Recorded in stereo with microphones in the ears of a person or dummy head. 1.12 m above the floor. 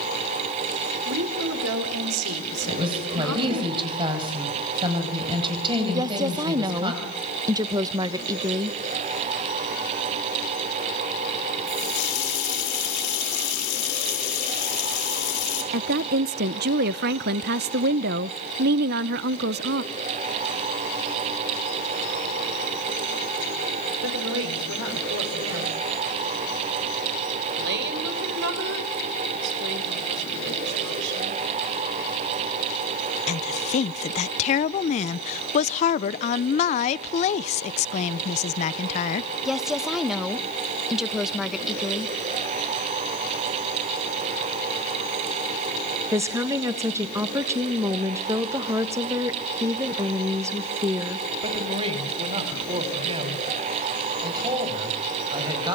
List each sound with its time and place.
1.1 s a woman speaking: 85° right, 4 m
2.7 s a woman speaking: 25° right (ahead or behind), 5.5 m
5.9 s a woman speaking: 20° right (ahead or behind), 1.0 m
11.7 s a running tap: 75° left (ahead or behind), 6.5 m
15.7 s a woman speaking: 50° right (ahead or behind), 0.6 m
24.0 s a woman speaking: 80° right, 4.5 m
27.6 s a woman speaking: 65° right (ahead or behind), 4.5 m
33.3 s a woman speaking: 35° left (ahead or behind), 0.6 m
39.5 s a woman speaking: centre (ahead or behind), 1.2 m
46.1 s a woman speaking: 15° right (ahead or behind), 1.5 m
51.4 s a woman speaking: 30° right (ahead or behind), 4 m
54.2 s a man speaking: 25° right (ahead or behind), 6.5 m